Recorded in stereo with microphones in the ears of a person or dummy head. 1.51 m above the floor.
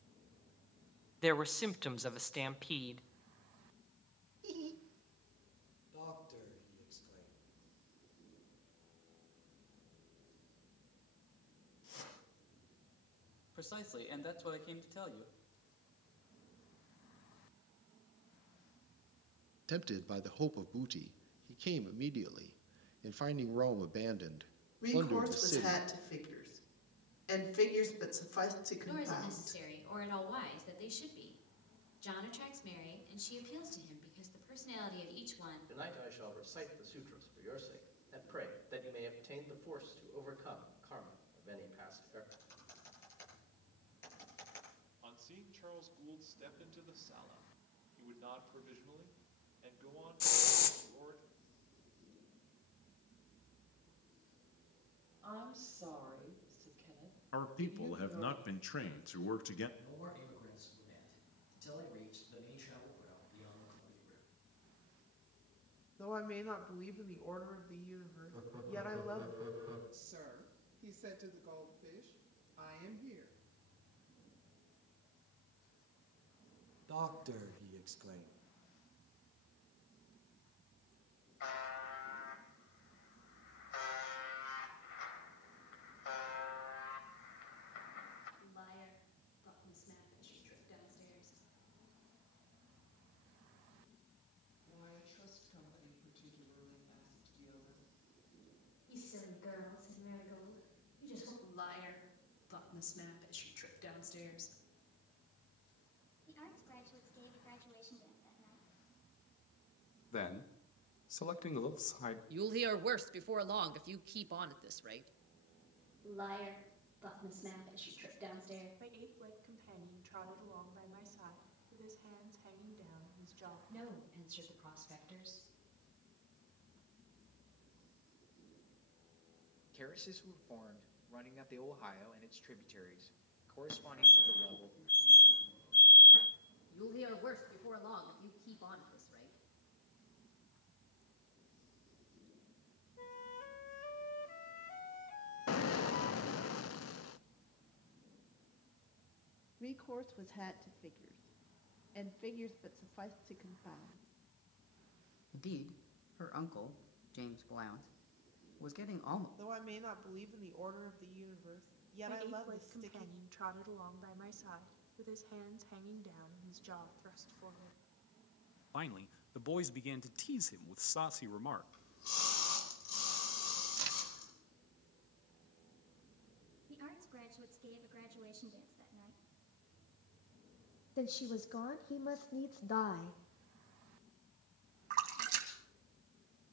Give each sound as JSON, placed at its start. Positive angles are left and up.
{"t": 1.2, "sound": "a man speaking", "side_deg": 0, "distance_m": 0.7}
{"t": 4.4, "sound": "laughter", "side_deg": -65, "distance_m": 1.0}
{"t": 5.9, "sound": "a man speaking", "side_deg": 60, "distance_m": 6.0}
{"t": 11.8, "sound": "a whoosh", "side_deg": 75, "distance_m": 8.0}
{"t": 13.6, "sound": "a man speaking", "side_deg": 30, "distance_m": 1.9}
{"t": 19.7, "sound": "a man speaking", "side_deg": -65, "distance_m": 0.8}
{"t": 24.8, "sound": "a woman speaking", "side_deg": 85, "distance_m": 5.0}
{"t": 28.9, "sound": "a woman speaking", "side_deg": 75, "distance_m": 5.0}
{"t": 35.7, "sound": "a man speaking", "side_deg": -15, "distance_m": 6.5}
{"t": 42.3, "sound": "typing on a keyboard", "side_deg": 15, "distance_m": 8.5}
{"t": 45.0, "sound": "a man speaking", "side_deg": -40, "distance_m": 3.0}
{"t": 50.2, "sound": "a hiss", "side_deg": 50, "distance_m": 1.2}
{"t": 55.2, "sound": "a woman speaking", "side_deg": -15, "distance_m": 7.5}
{"t": 57.3, "sound": "a man speaking", "side_deg": 65, "distance_m": 1.3}
{"t": 59.8, "sound": "a man speaking", "side_deg": 70, "distance_m": 9.5}
{"t": 66.0, "sound": "a woman speaking", "side_deg": 10, "distance_m": 1.9}
{"t": 68.3, "sound": "laughter", "side_deg": -20, "distance_m": 9.5}
{"t": 69.9, "sound": "a woman speaking", "side_deg": -45, "distance_m": 2.0}
{"t": 76.9, "sound": "a man speaking", "side_deg": -70, "distance_m": 1.5}
{"t": 81.4, "sound": "a buzzer", "side_deg": 70, "distance_m": 3.5}
{"t": 88.4, "sound": "a woman speaking", "side_deg": 65, "distance_m": 3.5}
{"t": 94.7, "sound": "a woman speaking", "side_deg": 35, "distance_m": 8.0}
{"t": 98.9, "sound": "a woman speaking", "side_deg": 75, "distance_m": 7.0}
{"t": 101.4, "sound": "a woman speaking", "side_deg": 75, "distance_m": 6.0}
{"t": 106.3, "sound": "a woman speaking", "side_deg": 15, "distance_m": 9.5}
{"t": 110.1, "sound": "a man speaking", "side_deg": 40, "distance_m": 1.3}
{"t": 112.3, "sound": "a woman speaking", "side_deg": -55, "distance_m": 0.9}
{"t": 116.0, "sound": "a woman speaking", "side_deg": -10, "distance_m": 4.0}
{"t": 118.8, "sound": "a woman speaking", "side_deg": -55, "distance_m": 2.5}
{"t": 123.7, "sound": "a woman speaking", "side_deg": -5, "distance_m": 6.5}
{"t": 129.7, "sound": "a man speaking", "side_deg": 5, "distance_m": 1.5}
{"t": 133.7, "sound": "a fire alarm", "side_deg": 15, "distance_m": 1.6}
{"t": 136.7, "sound": "a woman speaking", "side_deg": 85, "distance_m": 2.0}
{"t": 143.0, "sound": "a flute", "side_deg": 40, "distance_m": 0.9}
{"t": 145.5, "sound": "an explosion", "side_deg": 80, "distance_m": 0.6}
{"t": 149.6, "sound": "a woman speaking", "side_deg": 5, "distance_m": 0.9}
{"t": 155.3, "sound": "a man speaking", "side_deg": 65, "distance_m": 1.1}
{"t": 159.4, "sound": "a woman speaking", "side_deg": -30, "distance_m": 1.3}
{"t": 162.1, "sound": "a woman speaking", "side_deg": -70, "distance_m": 1.6}
{"t": 168.7, "sound": "a man speaking", "side_deg": 65, "distance_m": 0.5}
{"t": 171.7, "sound": "a splash", "side_deg": 65, "distance_m": 4.5}
{"t": 173.8, "sound": "a crack", "side_deg": -65, "distance_m": 2.5}
{"t": 176.7, "sound": "a woman speaking", "side_deg": -50, "distance_m": 2.0}
{"t": 181.0, "sound": "a woman speaking", "side_deg": 50, "distance_m": 1.0}
{"t": 184.9, "sound": "a splash", "side_deg": -50, "distance_m": 2.5}